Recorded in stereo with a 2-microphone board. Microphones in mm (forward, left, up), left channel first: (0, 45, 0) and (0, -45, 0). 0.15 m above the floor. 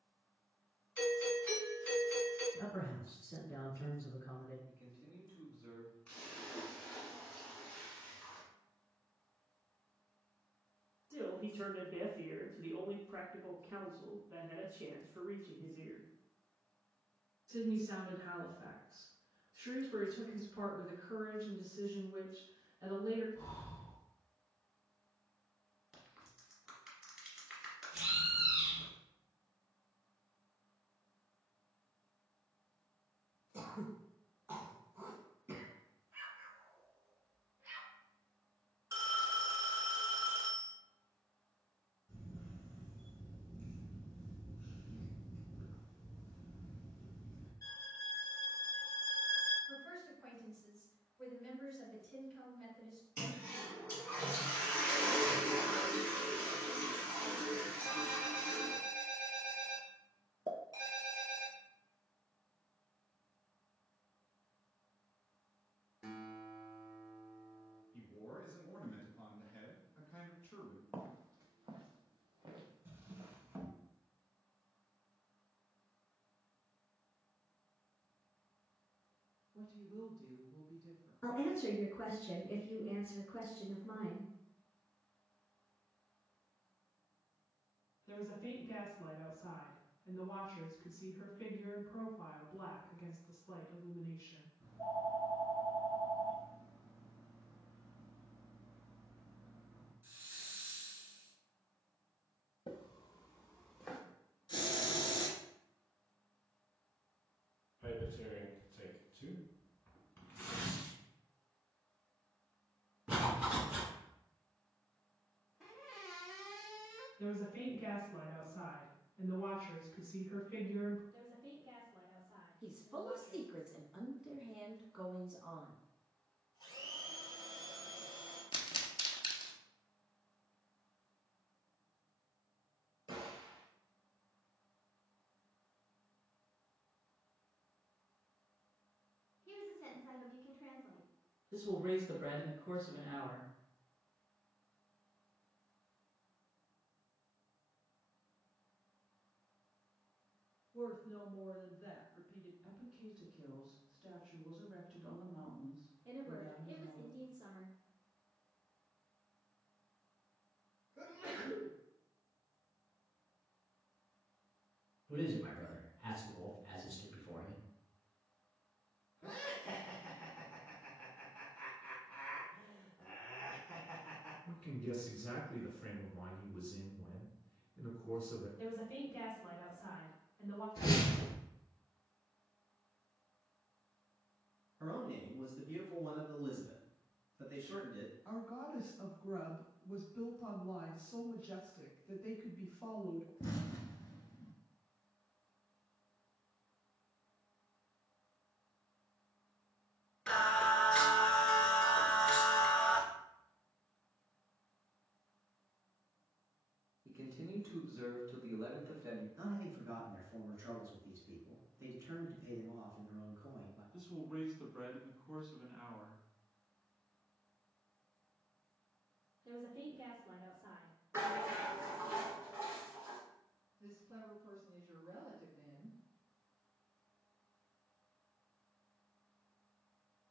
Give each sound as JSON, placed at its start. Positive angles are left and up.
{"t": 1.0, "sound": "a doorbell", "side_deg": 20, "distance_m": 2.0}
{"t": 2.5, "sound": "a man speaking", "side_deg": 30, "distance_m": 1.7}
{"t": 4.7, "sound": "a man speaking", "side_deg": -25, "distance_m": 1.8}
{"t": 6.1, "sound": "a splash", "side_deg": 15, "distance_m": 1.4}
{"t": 11.1, "sound": "a man speaking", "side_deg": -30, "distance_m": 1.3}
{"t": 17.5, "sound": "a woman speaking", "side_deg": -45, "distance_m": 1.7}
{"t": 23.4, "sound": "breathing", "side_deg": 30, "distance_m": 0.5}
{"t": 25.9, "sound": "a crack", "side_deg": -5, "distance_m": 1.4}
{"t": 27.9, "sound": "a bird", "side_deg": -15, "distance_m": 0.8}
{"t": 33.5, "sound": "throat clearing", "side_deg": -25, "distance_m": 0.8}
{"t": 36.1, "sound": "an explosion", "side_deg": -25, "distance_m": 0.8}
{"t": 38.9, "sound": "a phone ringing", "side_deg": -40, "distance_m": 0.8}
{"t": 42.1, "sound": "a camera shutter", "side_deg": 25, "distance_m": 1.7}
{"t": 47.6, "sound": "a violin", "side_deg": 35, "distance_m": 1.2}
{"t": 49.7, "sound": "a woman speaking", "side_deg": 5, "distance_m": 1.7}
{"t": 53.2, "sound": "a toilet flushing", "side_deg": 20, "distance_m": 1.2}
{"t": 57.8, "sound": "a ringtone", "side_deg": -50, "distance_m": 1.5}
{"t": 60.5, "sound": "a pop", "side_deg": -70, "distance_m": 0.6}
{"t": 66.0, "sound": "a guitar", "side_deg": -10, "distance_m": 0.7}
{"t": 67.9, "sound": "a man speaking", "side_deg": 20, "distance_m": 1.2}
{"t": 70.9, "sound": "footsteps", "side_deg": -20, "distance_m": 1.0}
{"t": 72.8, "sound": "a drawer", "side_deg": -25, "distance_m": 0.6}
{"t": 79.5, "sound": "a woman speaking", "side_deg": -40, "distance_m": 1.5}
{"t": 81.2, "sound": "a woman speaking", "side_deg": 25, "distance_m": 1.5}
{"t": 88.1, "sound": "a woman speaking", "side_deg": 35, "distance_m": 1.4}
{"t": 94.6, "sound": "a phone ringing", "side_deg": -35, "distance_m": 1.5}
{"t": 100.0, "sound": "a hiss", "side_deg": -25, "distance_m": 0.8}
{"t": 102.7, "sound": "footsteps", "side_deg": 70, "distance_m": 0.8}
{"t": 104.5, "sound": "a hiss", "side_deg": 65, "distance_m": 0.5}
{"t": 107.8, "sound": "tearing paper", "side_deg": 20, "distance_m": 1.7}
{"t": 113.1, "sound": "a zipper", "side_deg": -15, "distance_m": 1.8}
{"t": 115.6, "sound": "a squeak", "side_deg": 0, "distance_m": 0.7}
{"t": 117.2, "sound": "a woman speaking", "side_deg": 25, "distance_m": 1.5}
{"t": 121.1, "sound": "a woman speaking", "side_deg": -50, "distance_m": 1.8}
{"t": 122.6, "sound": "a woman speaking", "side_deg": -10, "distance_m": 1.0}
{"t": 126.6, "sound": "a blender", "side_deg": 55, "distance_m": 1.1}
{"t": 128.5, "sound": "a pop", "side_deg": 75, "distance_m": 0.6}
{"t": 133.1, "sound": "a gunshot", "side_deg": -75, "distance_m": 0.7}
{"t": 139.5, "sound": "a woman speaking", "side_deg": 30, "distance_m": 1.1}
{"t": 141.5, "sound": "a man speaking", "side_deg": -35, "distance_m": 1.8}
{"t": 150.7, "sound": "a woman speaking", "side_deg": 25, "distance_m": 1.1}
{"t": 152.6, "sound": "a woman speaking", "side_deg": -5, "distance_m": 1.5}
{"t": 156.1, "sound": "a woman speaking", "side_deg": -55, "distance_m": 1.9}
{"t": 161.0, "sound": "a sneeze", "side_deg": -15, "distance_m": 1.6}
{"t": 165.1, "sound": "a man speaking", "side_deg": 5, "distance_m": 1.8}
{"t": 169.2, "sound": "laughter", "side_deg": 20, "distance_m": 1.1}
{"t": 174.4, "sound": "a man speaking", "side_deg": 15, "distance_m": 1.4}
{"t": 178.6, "sound": "a woman speaking", "side_deg": 30, "distance_m": 1.3}
{"t": 180.8, "sound": "a whoosh", "side_deg": 50, "distance_m": 0.6}
{"t": 184.8, "sound": "a man speaking", "side_deg": -30, "distance_m": 1.5}
{"t": 188.2, "sound": "a woman speaking", "side_deg": 15, "distance_m": 1.3}
{"t": 193.4, "sound": "an explosion", "side_deg": 45, "distance_m": 0.6}
{"t": 200.3, "sound": "singing", "side_deg": 10, "distance_m": 0.7}
{"t": 207.1, "sound": "a man speaking", "side_deg": -35, "distance_m": 1.4}
{"t": 209.4, "sound": "a man speaking", "side_deg": -35, "distance_m": 1.4}
{"t": 213.9, "sound": "a man speaking", "side_deg": -5, "distance_m": 1.0}
{"t": 219.4, "sound": "a woman speaking", "side_deg": -55, "distance_m": 1.9}
{"t": 221.1, "sound": "a rattle", "side_deg": -25, "distance_m": 1.5}
{"t": 223.8, "sound": "a woman speaking", "side_deg": -35, "distance_m": 1.4}